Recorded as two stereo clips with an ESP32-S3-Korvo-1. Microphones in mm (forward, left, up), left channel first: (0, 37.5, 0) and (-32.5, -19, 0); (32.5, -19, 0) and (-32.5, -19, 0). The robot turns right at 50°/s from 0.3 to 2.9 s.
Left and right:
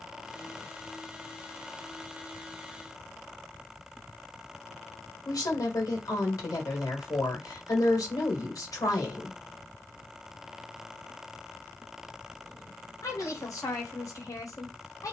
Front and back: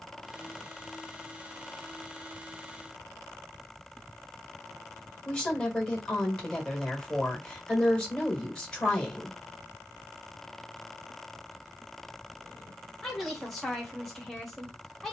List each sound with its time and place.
5.2 s a woman speaking: 75° left, 1.5 m
13.0 s a woman speaking: 85° left, 1.4 m